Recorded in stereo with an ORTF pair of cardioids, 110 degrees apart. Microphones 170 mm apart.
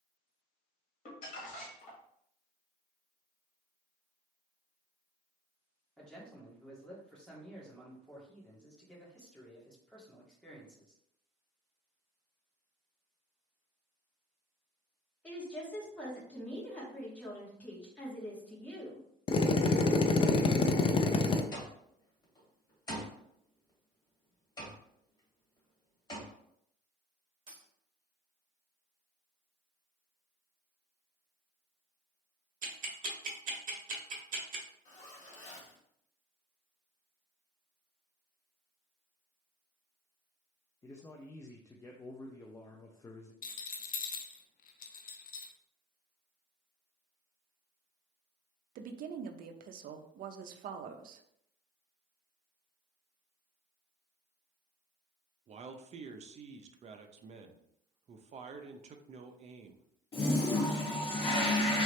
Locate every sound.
1.1 s crumpling: 55° left, 1.8 m
6.0 s a man speaking: 5° left, 2 m
15.2 s a woman speaking: 5° left, 2 m
19.3 s a drill: 30° left, 0.5 m
21.5 s an alarm clock: 25° left, 2.5 m
27.5 s a dropped coin: 30° right, 1.6 m
32.6 s ticking: 50° right, 1.5 m
34.9 s a zipper: 50° left, 1.6 m
40.8 s a man speaking: 15° left, 0.6 m
43.4 s a rattle: 55° left, 0.7 m
48.8 s a woman speaking: 60° right, 0.6 m
55.5 s a man speaking: 40° right, 0.7 m
60.1 s a toilet flushing: 35° left, 1.9 m